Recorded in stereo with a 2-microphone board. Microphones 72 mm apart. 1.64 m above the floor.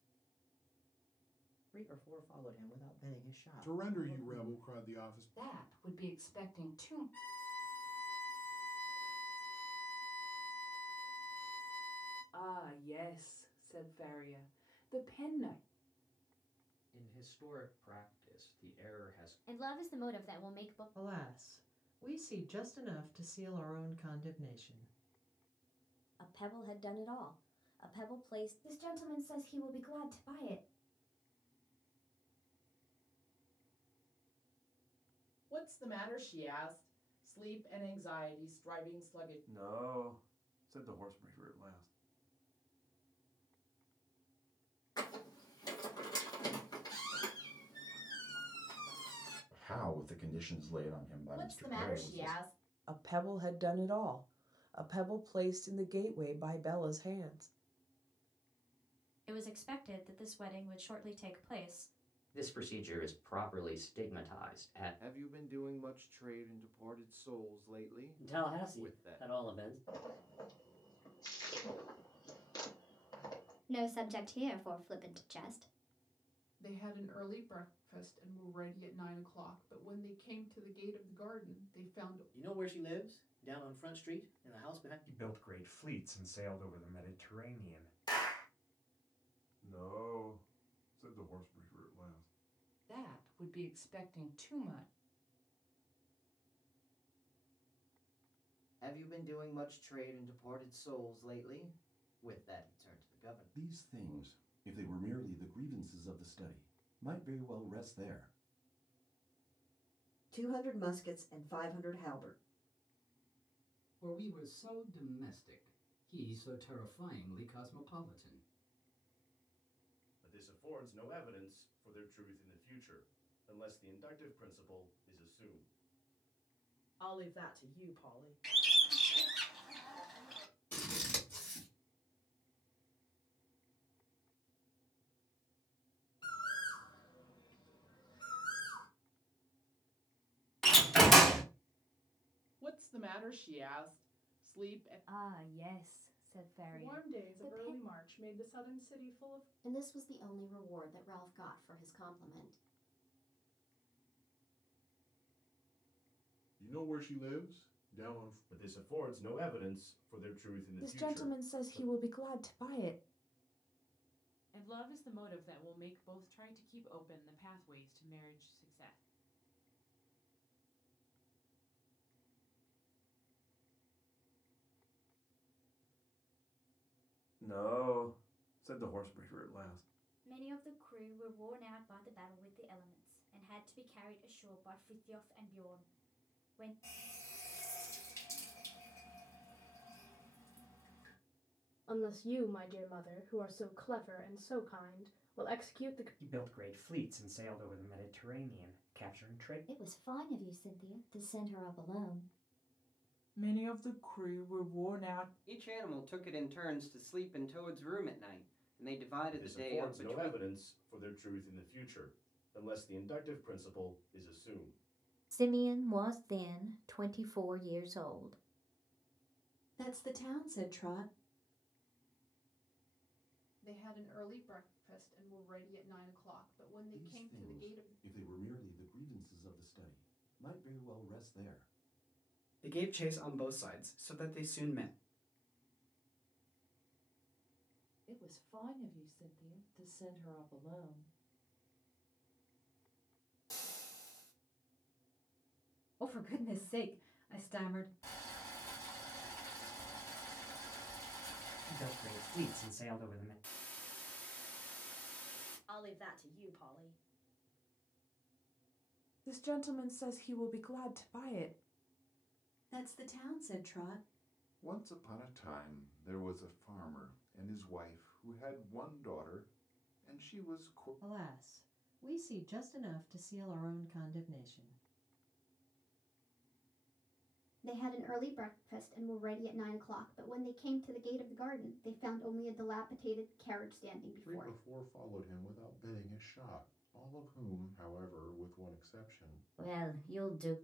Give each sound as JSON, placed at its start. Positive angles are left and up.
{"t": 1.7, "sound": "a man speaking", "side_deg": 20, "distance_m": 1.0}
{"t": 3.6, "sound": "a man speaking", "side_deg": 40, "distance_m": 0.7}
{"t": 5.4, "sound": "a woman speaking", "side_deg": 60, "distance_m": 1.5}
{"t": 7.1, "sound": "a violin", "side_deg": 25, "distance_m": 0.9}
{"t": 12.3, "sound": "a woman speaking", "side_deg": 60, "distance_m": 1.2}
{"t": 16.9, "sound": "a man speaking", "side_deg": 60, "distance_m": 1.7}
{"t": 19.5, "sound": "a woman speaking", "side_deg": 45, "distance_m": 0.8}
{"t": 20.9, "sound": "a woman speaking", "side_deg": -10, "distance_m": 1.1}
{"t": 26.2, "sound": "a woman speaking", "side_deg": 80, "distance_m": 0.7}
{"t": 28.6, "sound": "a woman speaking", "side_deg": 55, "distance_m": 1.5}
{"t": 35.5, "sound": "a woman speaking", "side_deg": 60, "distance_m": 1.6}
{"t": 39.5, "sound": "a man speaking", "side_deg": -55, "distance_m": 0.7}
{"t": 45.0, "sound": "a squeak", "side_deg": 60, "distance_m": 1.0}
{"t": 49.5, "sound": "a man speaking", "side_deg": -5, "distance_m": 1.1}
{"t": 51.4, "sound": "a woman speaking", "side_deg": 40, "distance_m": 1.5}
{"t": 52.9, "sound": "a woman speaking", "side_deg": -60, "distance_m": 0.5}
{"t": 59.3, "sound": "a woman speaking", "side_deg": -10, "distance_m": 1.1}
{"t": 62.3, "sound": "a man speaking", "side_deg": 35, "distance_m": 0.9}
{"t": 65.0, "sound": "a man speaking", "side_deg": -30, "distance_m": 0.6}
{"t": 68.2, "sound": "a man speaking", "side_deg": 50, "distance_m": 0.8}
{"t": 69.9, "sound": "a splash", "side_deg": 60, "distance_m": 1.0}
{"t": 73.7, "sound": "a woman speaking", "side_deg": -5, "distance_m": 0.8}
{"t": 76.6, "sound": "a woman speaking", "side_deg": 75, "distance_m": 1.3}
{"t": 82.3, "sound": "a man speaking", "side_deg": 25, "distance_m": 0.9}
{"t": 85.1, "sound": "a man speaking", "side_deg": 35, "distance_m": 1.2}
{"t": 88.1, "sound": "a clap", "side_deg": 75, "distance_m": 0.9}
{"t": 89.6, "sound": "a man speaking", "side_deg": 40, "distance_m": 1.3}
{"t": 92.9, "sound": "a woman speaking", "side_deg": 5, "distance_m": 1.1}
{"t": 98.8, "sound": "a man speaking", "side_deg": 55, "distance_m": 1.2}
{"t": 103.5, "sound": "a man speaking", "side_deg": -45, "distance_m": 0.7}
{"t": 110.3, "sound": "a woman speaking", "side_deg": 65, "distance_m": 1.0}
{"t": 114.0, "sound": "a man speaking", "side_deg": 65, "distance_m": 1.6}
{"t": 120.2, "sound": "a man speaking", "side_deg": 50, "distance_m": 1.6}
{"t": 127.0, "sound": "a woman speaking", "side_deg": 85, "distance_m": 1.0}
{"t": 128.4, "sound": "a bird", "side_deg": 0, "distance_m": 1.0}
{"t": 130.7, "sound": "scissors", "side_deg": 30, "distance_m": 1.4}
{"t": 136.2, "sound": "a bird", "side_deg": 85, "distance_m": 0.6}
{"t": 140.6, "sound": "a door slam", "side_deg": 5, "distance_m": 0.8}
{"t": 142.6, "sound": "a woman speaking", "side_deg": -15, "distance_m": 0.6}
{"t": 145.1, "sound": "a woman speaking", "side_deg": -50, "distance_m": 0.6}
{"t": 146.7, "sound": "a woman speaking", "side_deg": 85, "distance_m": 1.1}
{"t": 149.6, "sound": "a woman speaking", "side_deg": 65, "distance_m": 1.0}
{"t": 156.6, "sound": "a man speaking", "side_deg": 40, "distance_m": 0.7}
{"t": 158.5, "sound": "a man speaking", "side_deg": 45, "distance_m": 1.5}
{"t": 160.8, "sound": "a woman speaking", "side_deg": 65, "distance_m": 0.5}
{"t": 164.5, "sound": "a woman speaking", "side_deg": 50, "distance_m": 0.8}
{"t": 177.4, "sound": "a man speaking", "side_deg": 40, "distance_m": 0.8}
{"t": 180.2, "sound": "a woman speaking", "side_deg": -15, "distance_m": 0.9}
{"t": 186.8, "sound": "a running tap", "side_deg": 40, "distance_m": 1.2}
{"t": 191.9, "sound": "a woman speaking", "side_deg": 65, "distance_m": 0.8}
{"t": 196.2, "sound": "a man speaking", "side_deg": -45, "distance_m": 0.7}
{"t": 199.7, "sound": "a woman speaking", "side_deg": 85, "distance_m": 0.8}
{"t": 203.4, "sound": "a woman speaking", "side_deg": 65, "distance_m": 0.9}
{"t": 205.5, "sound": "a man speaking", "side_deg": 15, "distance_m": 0.8}
{"t": 209.3, "sound": "a man speaking", "side_deg": 60, "distance_m": 1.3}
{"t": 215.3, "sound": "a woman speaking", "side_deg": -55, "distance_m": 0.5}
{"t": 219.8, "sound": "a woman speaking", "side_deg": 60, "distance_m": 1.1}
{"t": 223.6, "sound": "a woman speaking", "side_deg": 65, "distance_m": 1.4}
{"t": 226.9, "sound": "a man speaking", "side_deg": 70, "distance_m": 1.1}
{"t": 232.6, "sound": "a man speaking", "side_deg": 25, "distance_m": 1.0}
{"t": 238.1, "sound": "a woman speaking", "side_deg": 10, "distance_m": 1.1}
{"t": 243.5, "sound": "frying", "side_deg": 50, "distance_m": 0.9}
{"t": 246.0, "sound": "a woman speaking", "side_deg": 25, "distance_m": 0.7}
{"t": 248.0, "sound": "boiling", "side_deg": 45, "distance_m": 2.0}
{"t": 251.7, "sound": "a man speaking", "side_deg": 30, "distance_m": 1.3}
{"t": 253.4, "sound": "a hiss", "side_deg": 20, "distance_m": 0.7}
{"t": 255.7, "sound": "a woman speaking", "side_deg": 10, "distance_m": 1.1}
{"t": 259.3, "sound": "a woman speaking", "side_deg": 35, "distance_m": 0.6}
{"t": 262.7, "sound": "a woman speaking", "side_deg": 35, "distance_m": 1.1}
{"t": 264.6, "sound": "a man speaking", "side_deg": 40, "distance_m": 0.9}
{"t": 271.0, "sound": "a woman speaking", "side_deg": -40, "distance_m": 0.7}
{"t": 277.6, "sound": "a woman speaking", "side_deg": 85, "distance_m": 1.3}
{"t": 284.2, "sound": "a man speaking", "side_deg": 50, "distance_m": 1.0}
{"t": 289.6, "sound": "a woman speaking", "side_deg": 10, "distance_m": 1.1}